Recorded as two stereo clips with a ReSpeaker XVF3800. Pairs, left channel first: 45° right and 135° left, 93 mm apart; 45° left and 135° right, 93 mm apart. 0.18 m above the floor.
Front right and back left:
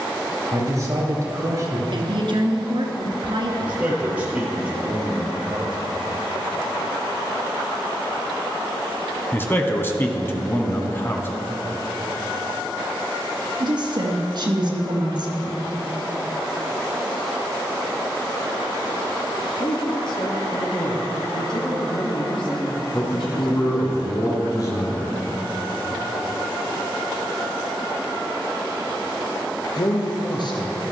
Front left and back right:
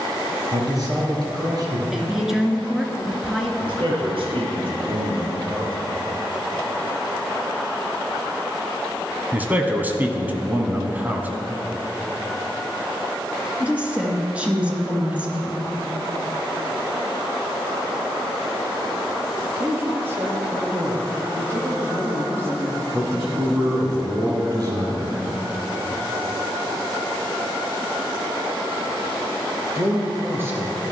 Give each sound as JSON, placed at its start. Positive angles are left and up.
{"t": 0.5, "sound": "a man speaking", "azimuth_deg": -175, "distance_m": 3.0}
{"t": 1.9, "sound": "a woman speaking", "azimuth_deg": 140, "distance_m": 2.0}
{"t": 3.6, "sound": "a man speaking", "azimuth_deg": -150, "distance_m": 4.5}
{"t": 9.3, "sound": "a man speaking", "azimuth_deg": -85, "distance_m": 1.4}
{"t": 13.6, "sound": "a woman speaking", "azimuth_deg": 150, "distance_m": 2.5}
{"t": 19.6, "sound": "a woman speaking", "azimuth_deg": -70, "distance_m": 3.5}
{"t": 22.9, "sound": "a man speaking", "azimuth_deg": -90, "distance_m": 5.0}
{"t": 29.8, "sound": "a man speaking", "azimuth_deg": -70, "distance_m": 3.0}